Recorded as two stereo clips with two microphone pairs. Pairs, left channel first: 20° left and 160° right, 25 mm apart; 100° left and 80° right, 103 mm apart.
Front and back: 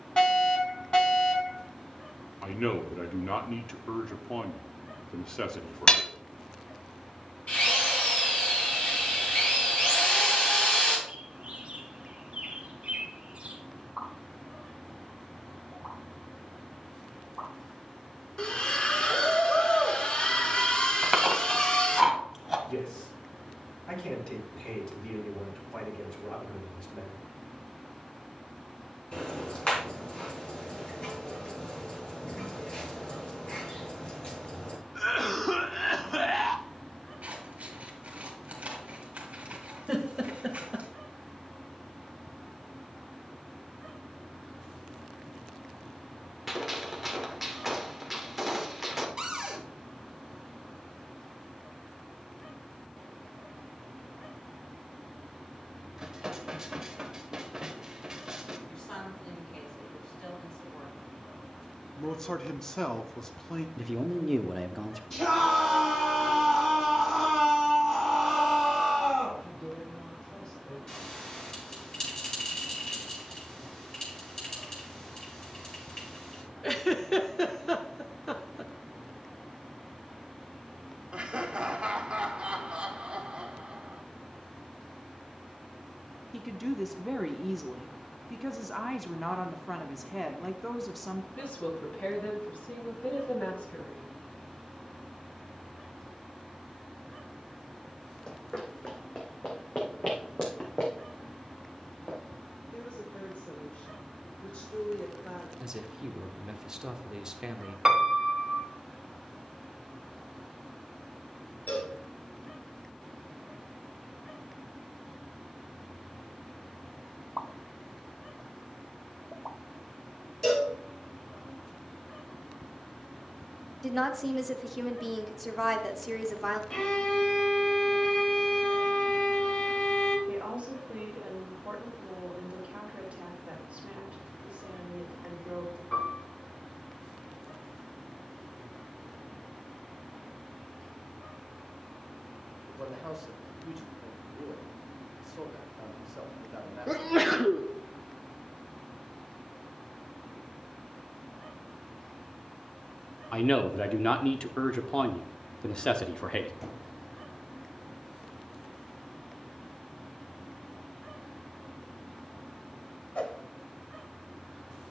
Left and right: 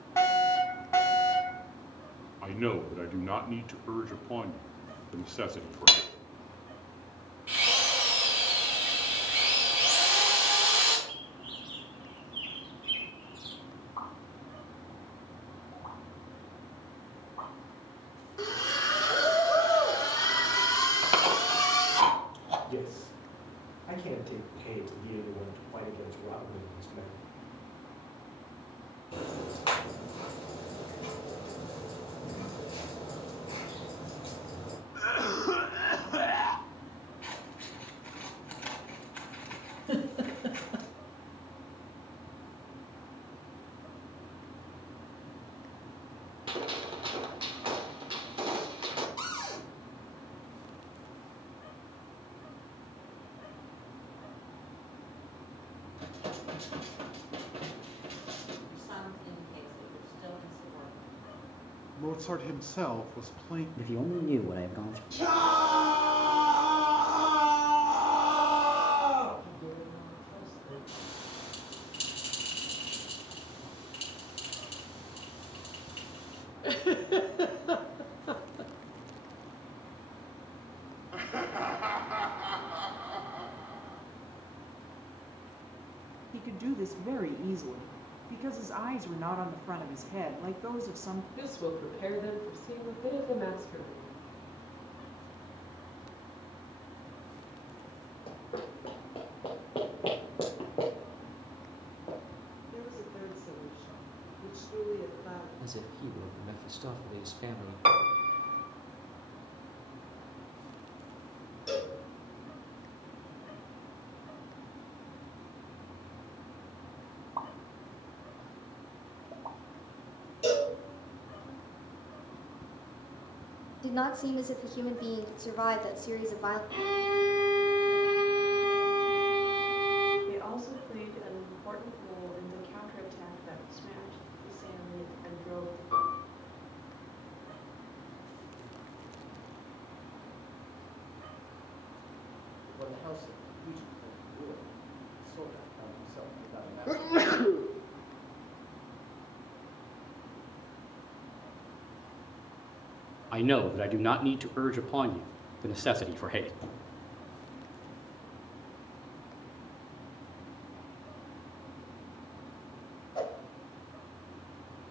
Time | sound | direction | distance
0.2 | a fire alarm | 50° left | 2.5 m
2.4 | a man speaking | 5° right | 0.7 m
5.9 | hammering | 80° left | 0.7 m
7.5 | a drill | 10° right | 4.5 m
11.1 | a bird | 125° right | 1.9 m
14.0 | a pop | 110° left | 2.5 m
18.4 | a splash | 55° left | 0.9 m
21.0 | chewing | 75° right | 1.4 m
22.7 | a man speaking | 75° left | 3.5 m
29.1 | ticking | 65° left | 4 m
35.0 | a cough | 100° left | 0.7 m
37.2 | scissors | 175° left | 1.9 m
39.9 | a giggle | 95° right | 1.5 m
46.5 | a gunshot | 75° right | 1.1 m
49.2 | a cupboard door | 140° left | 1.5 m
56.0 | dishes clattering | 90° right | 1.1 m
58.7 | a woman speaking | 30° right | 4.5 m
62.0 | a man speaking | 40° left | 0.6 m
63.8 | a man speaking | 110° left | 0.7 m
65.1 | a scream | 40° right | 2.5 m
69.4 | a woman speaking | 75° left | 1.8 m
70.9 | a bell | 80° left | 4 m
76.6 | a giggle | 100° left | 0.7 m
81.1 | laughter | 145° right | 1.2 m
86.3 | a woman speaking | 70° right | 0.7 m
91.4 | a woman speaking | 35° left | 3 m
98.3 | running footsteps | 75° left | 1.3 m
102.7 | a woman speaking | 30° left | 1.3 m
105.6 | a man speaking | 105° right | 0.9 m
107.8 | a piano | 95° right | 1.8 m
111.7 | a cowbell | 10° left | 1.9 m
117.4 | a pop | 50° right | 0.6 m
120.4 | a cowbell | 85° left | 3 m
123.8 | a woman speaking | 110° left | 0.9 m
126.7 | a violin | 40° right | 1.1 m
130.3 | a woman speaking | 170° right | 2.0 m
135.9 | a piano | 70° left | 3.5 m
142.7 | a man speaking | 80° right | 1.5 m
146.9 | a sneeze | 120° left | 0.7 m
153.3 | a man speaking | 15° left | 0.7 m
156.6 | a squeak | 120° left | 0.7 m
163.2 | a whoosh | 55° left | 1.0 m